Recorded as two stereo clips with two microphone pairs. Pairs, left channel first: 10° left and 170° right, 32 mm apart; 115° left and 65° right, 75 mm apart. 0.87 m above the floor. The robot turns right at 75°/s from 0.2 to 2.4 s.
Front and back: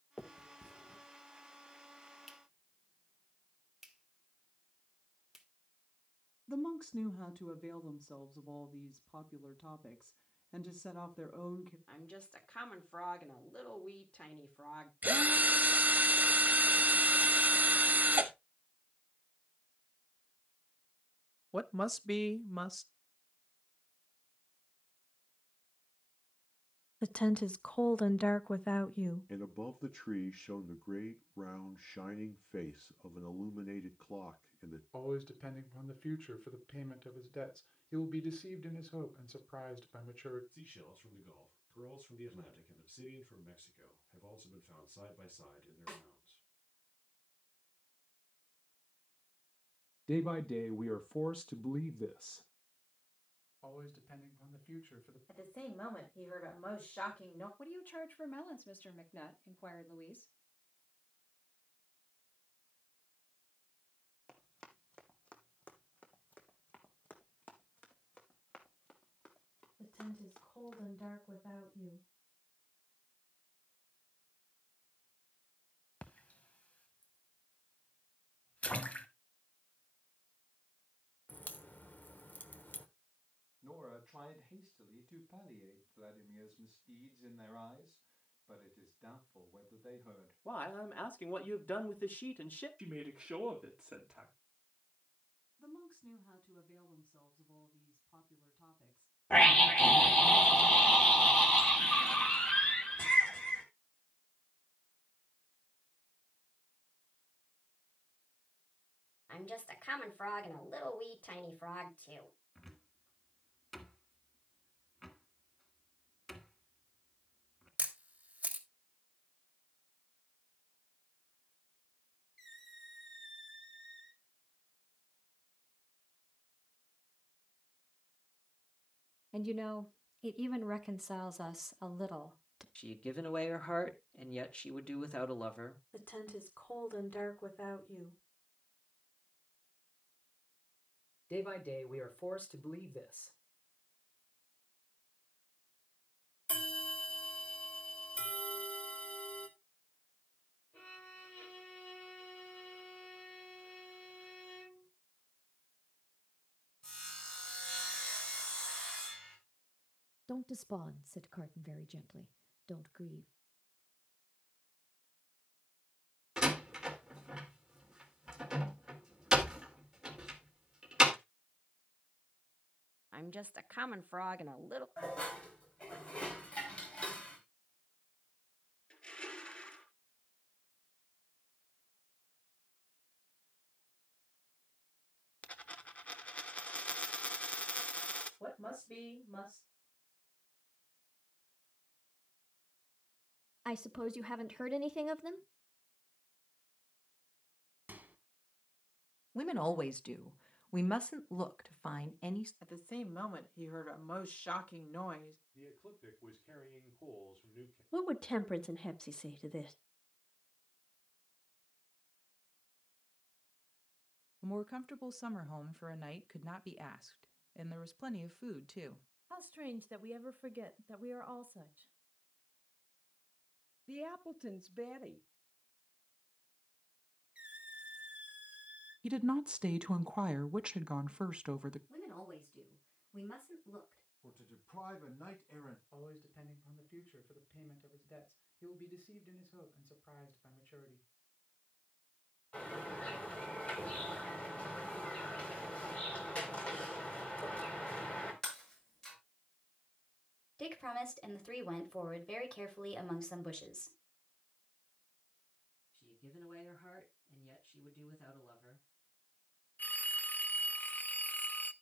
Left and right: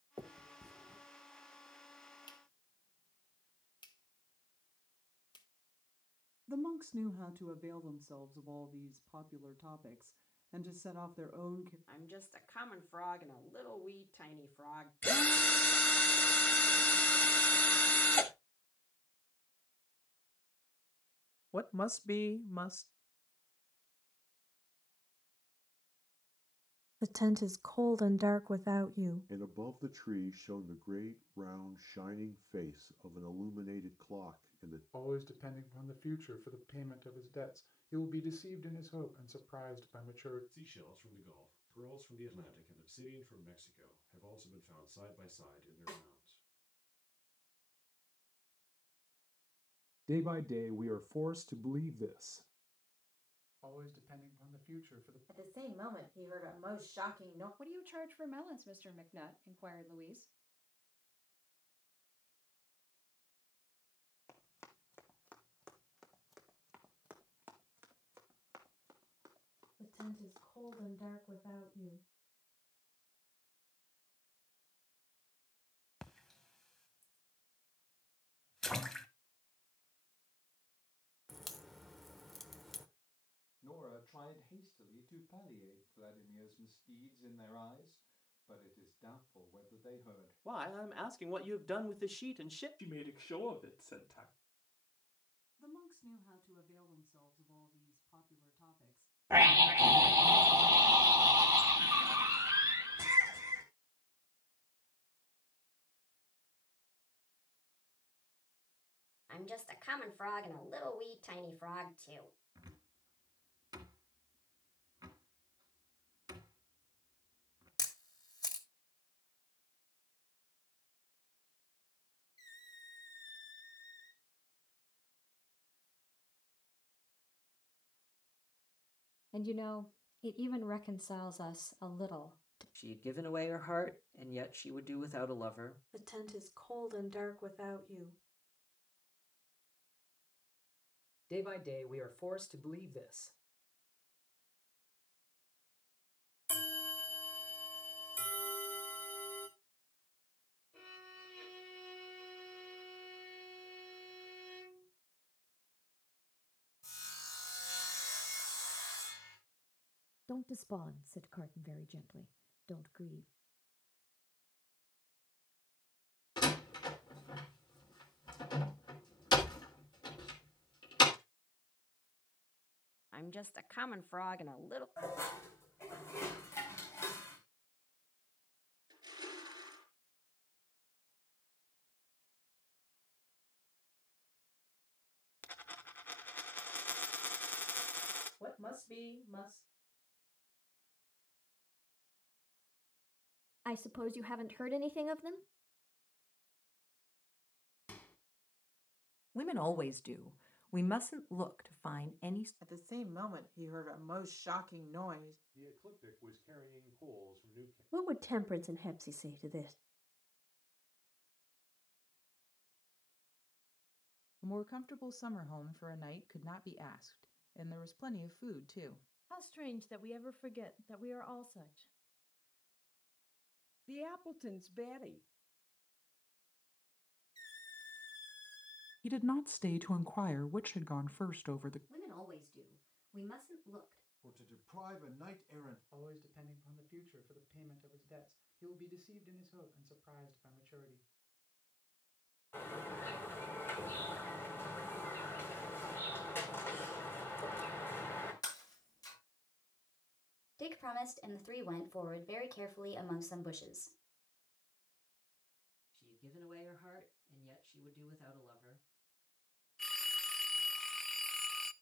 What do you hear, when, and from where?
0.2 s a finger snap: 60° right, 1.4 m; by 5.5 s 105° left, 1.4 m
6.5 s a woman speaking: 35° right, 1.0 m
11.9 s a woman speaking: 55° left, 1.8 m
15.0 s a drill: 175° left, 1.3 m
21.5 s a woman speaking: 100° left, 0.7 m
27.0 s a woman speaking: 40° right, 0.5 m
29.3 s a man speaking: 45° right, 0.8 m
34.9 s a man speaking: 70° left, 2.5 m
40.5 s a man speaking: 40° left, 8.5 m
45.9 s a snare drum: 70° left, 6.5 m
50.1 s a man speaking: 45° right, 0.7 m
53.6 s a man speaking: 5° right, 4 m
55.3 s a woman speaking: 15° right, 3 m
57.6 s a woman speaking: straight ahead, 1.7 m
64.3 s running footsteps: 70° left, 1.8 m; by 70.8 s 30° right, 3.5 m
69.8 s a woman speaking: 65° left, 4.5 m
76.0 s a splash: 30° left, 1.0 m
81.3 s a crack: 25° left, 1.0 m
83.6 s a man speaking: 105° left, 5 m
90.5 s a man speaking: 25° left, 1.7 m
92.8 s a woman speaking: 115° left, 1.9 m
95.6 s a woman speaking: 55° left, 7.5 m
99.3 s a scream: 10° right, 3 m
109.3 s a woman speaking: 40° left, 3 m
112.5 s a cupboard door: 75° right, 1.5 m
117.8 s a camera shutter: 150° left, 1.5 m
122.4 s a squeak: 85° left, 8 m
129.3 s a woman speaking: 105° left, 1.6 m
132.8 s a man speaking: 65° left, 1.5 m
135.9 s a woman speaking: 15° left, 2.5 m
141.3 s a man speaking: 35° left, 3 m
146.5 s a bell: 55° left, 2 m
150.7 s a violin: 35° left, 7.5 m
156.8 s sawing: 75° left, 5 m
160.3 s a woman speaking: 95° left, 0.6 m
166.4 s a door slam: 120° left, 2.5 m
173.1 s a woman speaking: straight behind, 0.6 m
175.0 s dishes clattering: 65° left, 3.5 m
178.9 s crushing: 45° right, 4.5 m
185.4 s a dropped coin: 50° left, 0.9 m
188.4 s a woman speaking: 50° left, 4.5 m
193.7 s a woman speaking: 120° right, 0.6 m
197.9 s a microwave: straight behind, 1.4 m
199.3 s a woman speaking: 55° left, 0.9 m
202.6 s a woman speaking: 25° right, 1.5 m
205.5 s a man speaking: 25° right, 2.5 m
207.9 s a woman speaking: 50° right, 1.0 m
214.4 s a woman speaking: 110° left, 0.8 m
219.3 s a woman speaking: 175° right, 1.1 m
223.9 s a woman speaking: 145° right, 0.8 m
227.3 s a squeak: 135° left, 3.5 m
229.0 s a woman speaking: 170° left, 0.7 m
231.9 s a woman speaking: 25° left, 8.5 m
234.2 s a man speaking: 20° left, 6.5 m
235.9 s a man speaking: 10° left, 3.5 m
242.5 s a bird: 55° left, 3.5 m
248.4 s breaking glass: 80° left, 7.5 m
250.6 s a woman speaking: 75° left, 3 m
255.9 s a man speaking: 35° left, 8 m
259.8 s a phone ringing: 30° left, 0.6 m